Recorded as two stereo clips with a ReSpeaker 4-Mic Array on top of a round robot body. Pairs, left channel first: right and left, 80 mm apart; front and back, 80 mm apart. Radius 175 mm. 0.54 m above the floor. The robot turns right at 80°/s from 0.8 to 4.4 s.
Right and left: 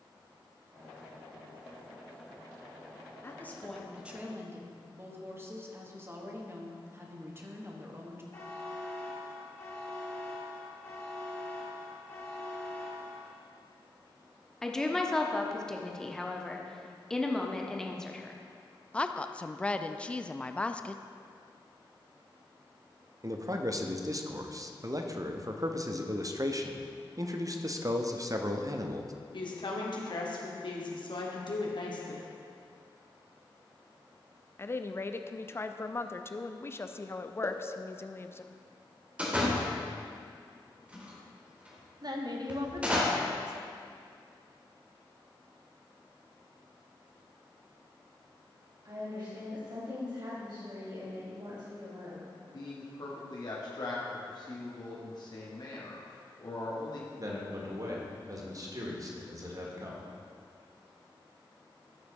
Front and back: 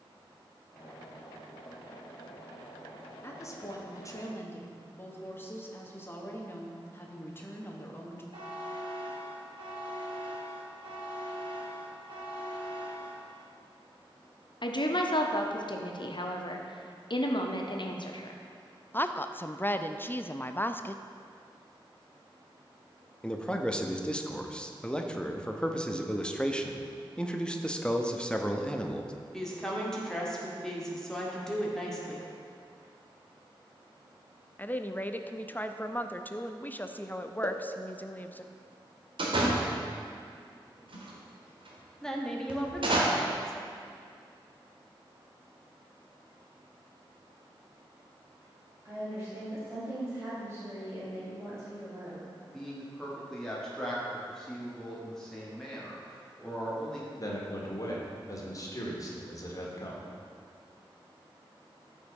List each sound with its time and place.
3.2 s a woman speaking: 45° right, 1.5 m; by 8.2 s 45° left, 1.5 m
8.3 s a buzzer: 150° right, 3.5 m
14.6 s a woman speaking: 5° right, 1.1 m
18.9 s a woman speaking: 30° right, 0.6 m
23.2 s a man speaking: 75° left, 1.0 m
29.3 s a woman speaking: 85° right, 2 m
34.6 s a woman speaking: 55° right, 0.7 m
37.4 s a pop: 35° right, 0.7 m
39.2 s a door slam: 165° left, 1.6 m
42.0 s a woman speaking: 80° left, 1.4 m
48.9 s a woman speaking: 120° left, 4 m
52.5 s a man speaking: 85° right, 1.8 m
57.2 s a man speaking: 45° left, 1.8 m